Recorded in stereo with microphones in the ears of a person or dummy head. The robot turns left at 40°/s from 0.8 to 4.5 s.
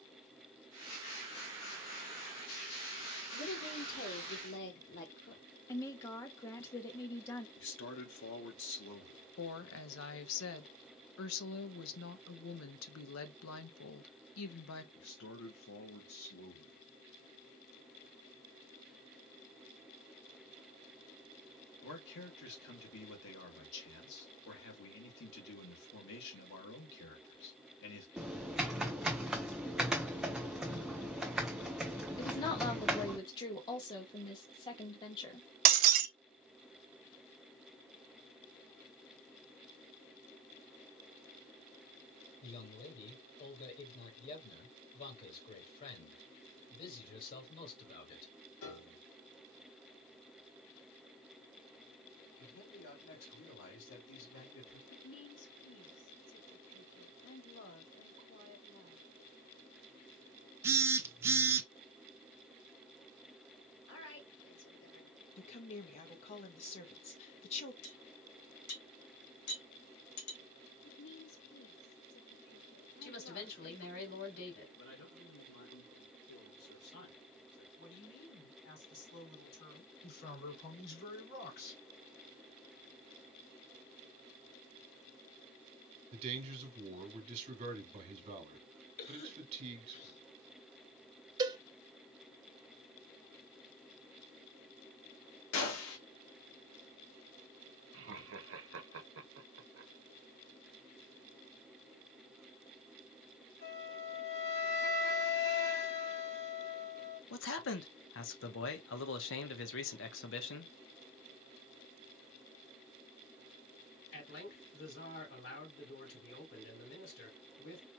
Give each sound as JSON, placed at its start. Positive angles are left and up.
{"t": 3.3, "sound": "a woman speaking", "azimuth_deg": 110, "distance_m": 2.0}
{"t": 5.7, "sound": "a woman speaking", "side_deg": 15, "distance_m": 0.8}
{"t": 7.6, "sound": "a man speaking", "side_deg": 60, "distance_m": 1.3}
{"t": 9.4, "sound": "a woman speaking", "side_deg": 75, "distance_m": 0.8}
{"t": 14.9, "sound": "a man speaking", "side_deg": 75, "distance_m": 1.2}
{"t": 21.8, "sound": "a man speaking", "side_deg": 70, "distance_m": 1.6}
{"t": 28.2, "sound": "typing on a keyboard", "side_deg": 0, "distance_m": 0.6}
{"t": 32.2, "sound": "a woman speaking", "side_deg": 25, "distance_m": 1.1}
{"t": 35.6, "sound": "breaking glass", "side_deg": -45, "distance_m": 0.5}
{"t": 42.4, "sound": "a man speaking", "side_deg": 50, "distance_m": 2.0}
{"t": 48.6, "sound": "a piano", "side_deg": 75, "distance_m": 1.6}
{"t": 52.4, "sound": "a man speaking", "side_deg": 75, "distance_m": 3.0}
{"t": 54.9, "sound": "a woman speaking", "side_deg": 85, "distance_m": 2.0}
{"t": 60.6, "sound": "a phone buzzing", "side_deg": -15, "distance_m": 0.5}
{"t": 63.9, "sound": "a woman speaking", "side_deg": 75, "distance_m": 3.0}
{"t": 65.4, "sound": "a woman speaking", "side_deg": 40, "distance_m": 0.9}
{"t": 67.8, "sound": "cutlery clinking", "side_deg": 60, "distance_m": 1.8}
{"t": 70.8, "sound": "a woman speaking", "side_deg": 70, "distance_m": 1.6}
{"t": 73.0, "sound": "a woman speaking", "side_deg": 65, "distance_m": 3.0}
{"t": 74.8, "sound": "a man speaking", "side_deg": 70, "distance_m": 1.6}
{"t": 77.8, "sound": "a woman speaking", "side_deg": 80, "distance_m": 3.0}
{"t": 80.0, "sound": "a man speaking", "side_deg": 60, "distance_m": 3.0}
{"t": 86.1, "sound": "a man speaking", "side_deg": -40, "distance_m": 1.5}
{"t": 89.0, "sound": "a cough", "side_deg": 40, "distance_m": 1.9}
{"t": 91.4, "sound": "a cowbell", "side_deg": -25, "distance_m": 0.8}
{"t": 95.5, "sound": "a gunshot", "side_deg": 70, "distance_m": 1.5}
{"t": 97.9, "sound": "laughter", "side_deg": -70, "distance_m": 0.8}
{"t": 103.6, "sound": "a flute", "side_deg": 75, "distance_m": 3.0}
{"t": 107.3, "sound": "a man speaking", "side_deg": 60, "distance_m": 0.9}
{"t": 114.1, "sound": "a man speaking", "side_deg": 70, "distance_m": 3.0}